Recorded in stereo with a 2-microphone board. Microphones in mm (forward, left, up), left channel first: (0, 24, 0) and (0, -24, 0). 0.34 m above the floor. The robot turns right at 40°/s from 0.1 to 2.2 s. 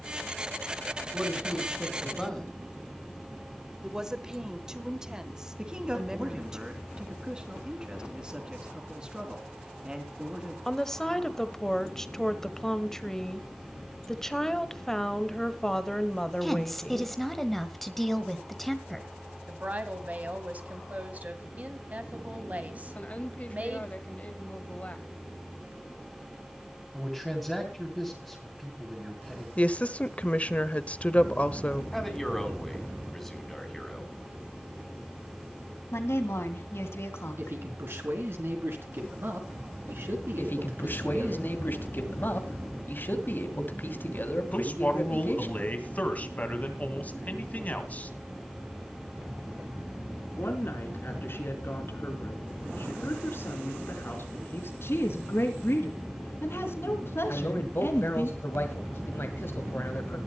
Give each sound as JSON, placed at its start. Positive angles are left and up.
{"t": 1.1, "sound": "a man speaking", "azimuth_deg": -35, "distance_m": 4.0}
{"t": 3.8, "sound": "a woman speaking", "side_deg": -15, "distance_m": 1.2}
{"t": 5.6, "sound": "a man speaking", "side_deg": -20, "distance_m": 3.5}
{"t": 10.7, "sound": "a woman speaking", "side_deg": 10, "distance_m": 1.2}
{"t": 16.4, "sound": "a woman speaking", "side_deg": 5, "distance_m": 1.6}
{"t": 19.5, "sound": "a woman speaking", "side_deg": -35, "distance_m": 1.9}
{"t": 22.9, "sound": "a woman speaking", "side_deg": 30, "distance_m": 1.5}
{"t": 26.9, "sound": "a man speaking", "side_deg": 0, "distance_m": 3.0}
{"t": 29.6, "sound": "a woman speaking", "side_deg": 30, "distance_m": 0.9}
{"t": 31.9, "sound": "a man speaking", "side_deg": 5, "distance_m": 3.5}
{"t": 35.9, "sound": "a woman speaking", "side_deg": 60, "distance_m": 2.5}
{"t": 37.4, "sound": "a man speaking", "side_deg": -55, "distance_m": 4.0}
{"t": 40.4, "sound": "a man speaking", "side_deg": 45, "distance_m": 2.5}
{"t": 44.5, "sound": "a man speaking", "side_deg": 35, "distance_m": 2.0}
{"t": 50.3, "sound": "a woman speaking", "side_deg": 55, "distance_m": 4.5}
{"t": 54.8, "sound": "a woman speaking", "side_deg": 55, "distance_m": 3.5}
{"t": 57.3, "sound": "a man speaking", "side_deg": 55, "distance_m": 1.6}